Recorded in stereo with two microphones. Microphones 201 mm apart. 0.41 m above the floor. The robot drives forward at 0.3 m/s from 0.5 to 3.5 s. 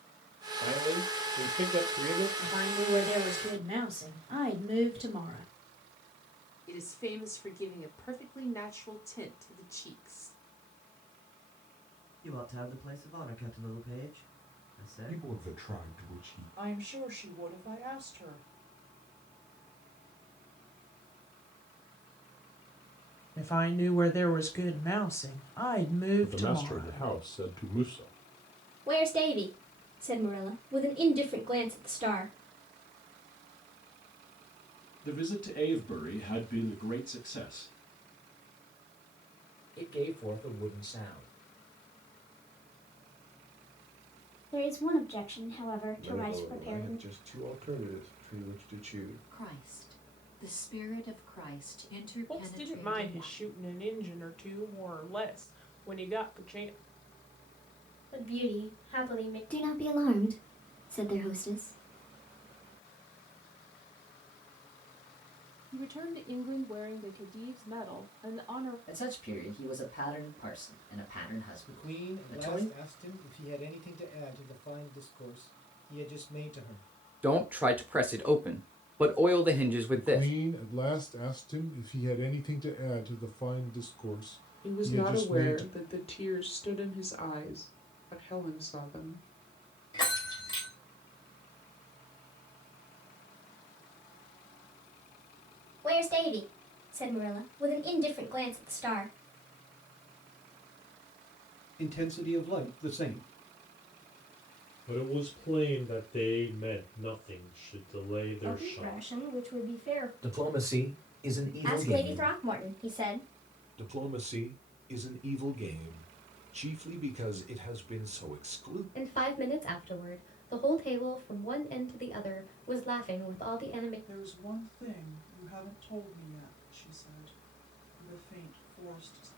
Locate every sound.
0.6 s a man speaking: 35° right (ahead or behind), 1.0 m; by 2.3 s 40° right (ahead or behind), 1.0 m
2.4 s a woman speaking: 35° right (ahead or behind), 1.2 m; by 5.5 s 30° right (ahead or behind), 1.4 m
6.7 s a woman speaking: 15° left (ahead or behind), 1.1 m
12.2 s a man speaking: 15° left (ahead or behind), 3.5 m
15.1 s a man speaking: 5° right (ahead or behind), 2 m
16.6 s a woman speaking: 50° right (ahead or behind), 2 m
23.4 s a woman speaking: 15° left (ahead or behind), 0.9 m
26.2 s a man speaking: 20° left (ahead or behind), 1.0 m
28.9 s a woman speaking: 30° right (ahead or behind), 1.3 m
35.0 s a man speaking: 40° left (ahead or behind), 3 m
39.8 s a man speaking: 20° left (ahead or behind), 2 m
44.5 s a woman speaking: 15° left (ahead or behind), 1.1 m
46.0 s a man speaking: 35° right (ahead or behind), 1.2 m
49.3 s a woman speaking: 25° left (ahead or behind), 2.5 m
52.3 s a woman speaking: 5° left (ahead or behind), 0.9 m
58.1 s a woman speaking: 30° left (ahead or behind), 2 m
59.5 s a woman speaking: 5° left (ahead or behind), 1.2 m
65.7 s a woman speaking: 20° right (ahead or behind), 0.9 m
68.9 s a man speaking: 40° left (ahead or behind), 3 m
71.7 s a man speaking: 35° left (ahead or behind), 1.6 m
77.2 s a man speaking: 10° right (ahead or behind), 0.8 m
80.0 s a man speaking: 20° left (ahead or behind), 0.9 m
84.6 s a woman speaking: 30° left (ahead or behind), 1.3 m
89.9 s a bell: 20° left (ahead or behind), 1.6 m
95.8 s a woman speaking: 10° right (ahead or behind), 2 m
101.8 s a man speaking: 35° left (ahead or behind), 2.0 m
104.9 s a man speaking: 35° left (ahead or behind), 1.2 m
108.4 s a woman speaking: 30° right (ahead or behind), 1.9 m
110.2 s a man speaking: 15° right (ahead or behind), 1.6 m
111.6 s a woman speaking: 20° right (ahead or behind), 1.6 m
113.8 s a man speaking: 35° right (ahead or behind), 0.9 m
119.0 s a woman speaking: 40° left (ahead or behind), 1.4 m
124.1 s a woman speaking: 35° left (ahead or behind), 3 m